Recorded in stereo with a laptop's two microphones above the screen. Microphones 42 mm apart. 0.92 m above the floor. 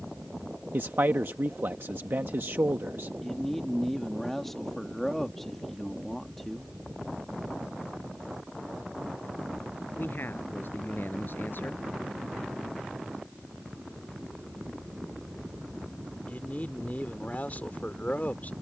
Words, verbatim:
His fighter's reflexes bent his shoulders. You needn't even wrestle for grubs if you don't want to. We have, was the unanimous answer. You needn't even wrestle for grubs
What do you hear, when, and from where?
0.7 s a man speaking: 65° right (ahead or behind)
3.2 s a man speaking: 5° left (ahead or behind)
10.0 s a man speaking: 60° left (ahead or behind)
16.3 s a man speaking: 45° left (ahead or behind)